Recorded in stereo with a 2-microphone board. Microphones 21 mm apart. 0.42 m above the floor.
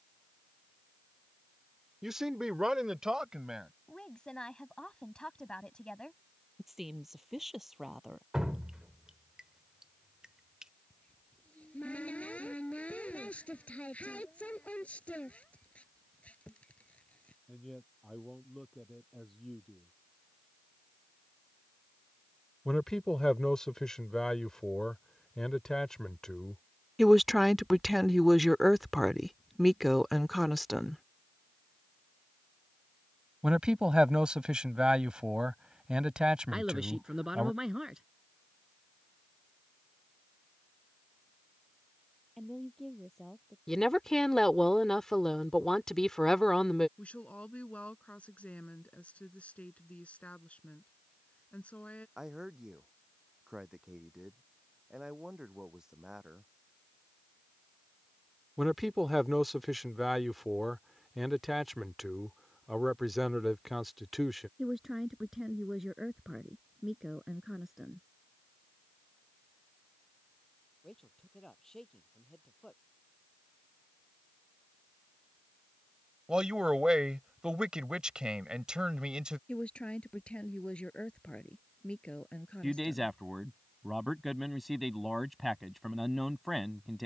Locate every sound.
2.0 s a man speaking: 20° right (ahead or behind); by 3.7 s 25° right (ahead or behind)
3.9 s a woman speaking: 40° left (ahead or behind)
6.6 s a woman speaking: 15° right (ahead or behind)
8.3 s dripping: 30° right (ahead or behind)
10.9 s a cupboard door: 85° left
17.5 s a man speaking: 5° left (ahead or behind)
22.6 s a man speaking: 25° left (ahead or behind)
27.0 s a woman speaking: 5° right (ahead or behind)
33.4 s a man speaking: 45° right (ahead or behind)
36.5 s a man speaking: 25° right (ahead or behind)
42.4 s a woman speaking: 10° left (ahead or behind)
43.7 s a woman speaking: 20° left (ahead or behind)
47.0 s a woman speaking: 80° left
52.2 s a man speaking: 25° right (ahead or behind)
58.6 s a man speaking: 5° right (ahead or behind)
64.6 s a woman speaking: 10° right (ahead or behind)
70.8 s a man speaking: 20° left (ahead or behind)
76.3 s a man speaking: 40° right (ahead or behind)
79.5 s a woman speaking: 50° left (ahead or behind)
82.6 s a man speaking: centre (ahead or behind)